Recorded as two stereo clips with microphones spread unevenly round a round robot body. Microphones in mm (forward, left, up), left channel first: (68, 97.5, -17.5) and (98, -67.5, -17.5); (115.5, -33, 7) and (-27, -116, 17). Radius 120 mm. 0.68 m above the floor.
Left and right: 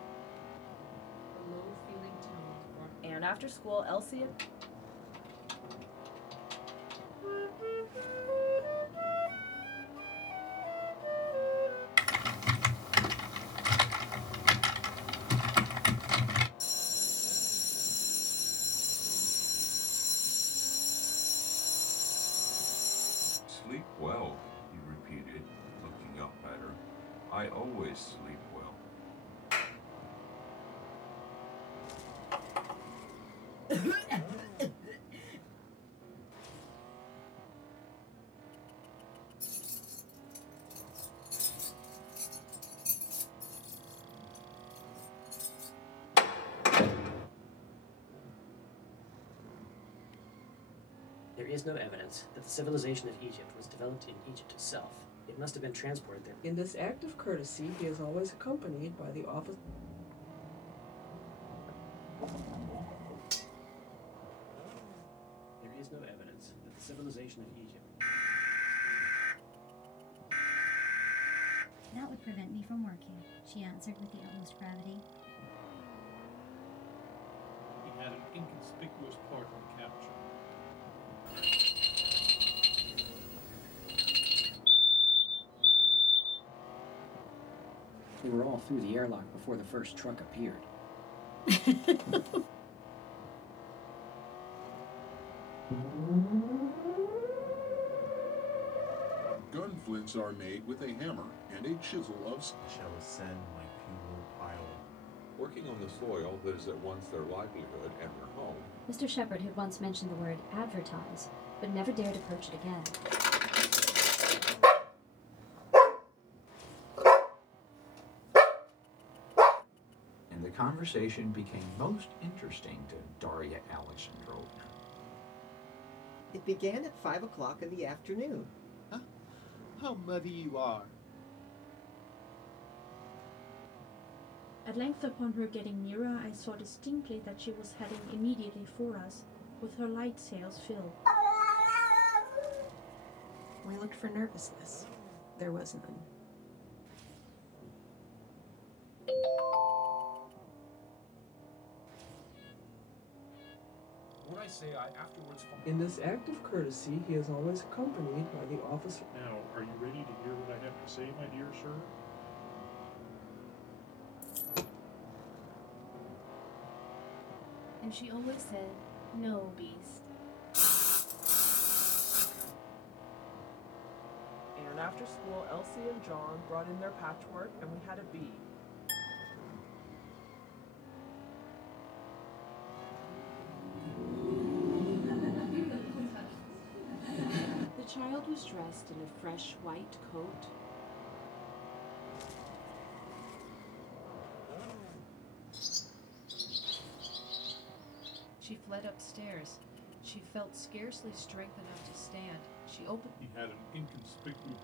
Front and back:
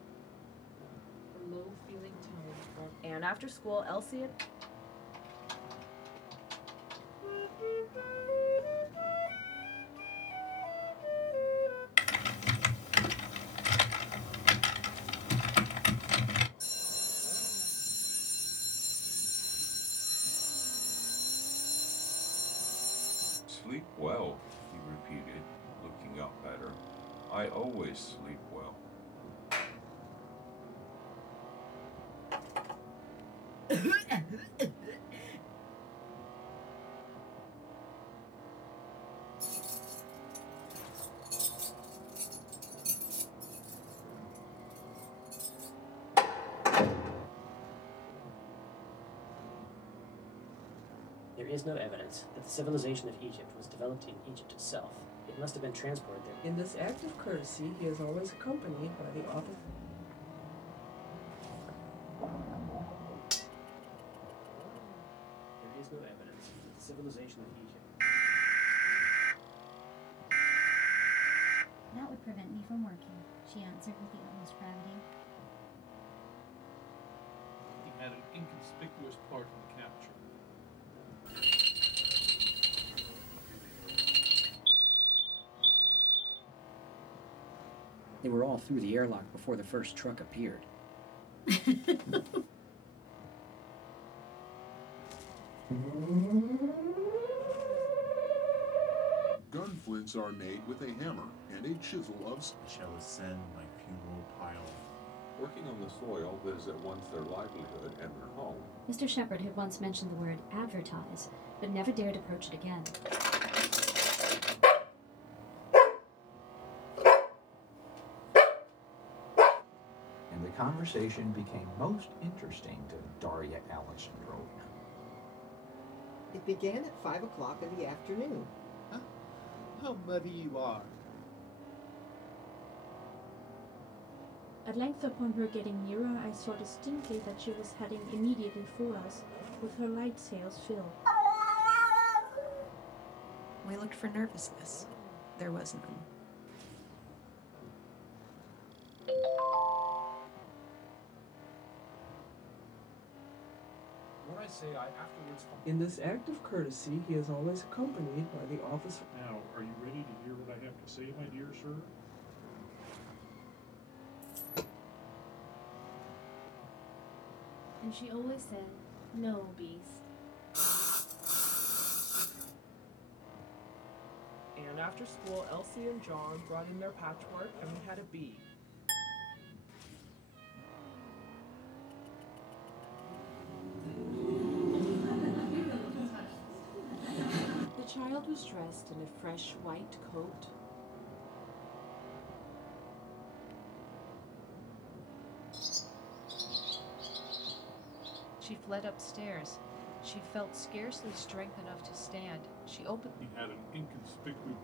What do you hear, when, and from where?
1.3 s a woman speaking: 145° left, 1.1 m
3.0 s a woman speaking: 115° left, 0.6 m
4.4 s typing on a keyboard: 150° left, 1.4 m
7.2 s a flute: 20° right, 0.7 m
12.0 s typing on a keyboard: 15° right, 0.8 m
16.6 s a bell: 130° left, 1.4 m
23.5 s a man speaking: 175° left, 1.9 m
29.5 s a clap: 115° left, 1.8 m
32.3 s a running tap: 150° left, 0.8 m
33.7 s a cough: 130° right, 0.6 m
39.4 s keys jangling: 175° left, 1.4 m
43.4 s keys jangling: 160° left, 1.6 m
46.2 s a door slam: 130° left, 1.4 m
51.4 s a man speaking: 145° left, 1.7 m
56.4 s a woman speaking: 160° left, 1.7 m
59.6 s a splash: 95° right, 0.5 m
63.3 s cutlery clinking: 60° right, 0.7 m
65.6 s a man speaking: 175° left, 1.2 m
68.0 s an alarm: 140° right, 0.6 m
71.9 s a woman speaking: 115° left, 2 m
77.8 s a man speaking: 170° left, 1.7 m
81.2 s a rattle: straight behind, 1.1 m
84.7 s a fire alarm: 115° right, 1.6 m
88.2 s a man speaking: 140° right, 0.8 m
91.5 s a giggle: 45° left, 0.7 m
95.7 s a whoosh: straight behind, 1.8 m
99.5 s a man speaking: 15° right, 0.7 m
102.6 s a man speaking: 165° right, 1.6 m
105.4 s a man speaking: 110° left, 2 m
108.9 s a woman speaking: 170° right, 0.7 m
112.8 s crumpling: 120° left, 1.6 m
114.6 s a dog barking: 10° right, 0.8 m
120.3 s a man speaking: 135° left, 1.6 m
126.3 s a man speaking: 80° left, 1.3 m
128.9 s a man speaking: 65° left, 0.6 m
134.7 s a woman speaking: 160° left, 0.6 m
141.1 s a scream: 160° left, 2 m
143.6 s a woman speaking: 45° right, 0.6 m
149.1 s a ringtone: 160° left, 0.7 m
154.2 s a man speaking: 120° left, 2 m
155.7 s a woman speaking: 145° left, 1.3 m
159.1 s a man speaking: 135° left, 1.0 m
164.2 s a dropped coin: 105° left, 1.1 m
167.8 s a woman speaking: 85° left, 1.1 m
170.5 s a splash: 130° left, 1.1 m
174.6 s a woman speaking: 165° right, 0.6 m
178.9 s a clink: 140° right, 0.7 m
183.0 s laughter: 120° right, 1.2 m
187.8 s a woman speaking: 175° left, 1.1 m
195.5 s a bird: 165° left, 1.0 m
198.4 s a woman speaking: 65° right, 1.0 m
203.2 s a man speaking: 170° left, 1.8 m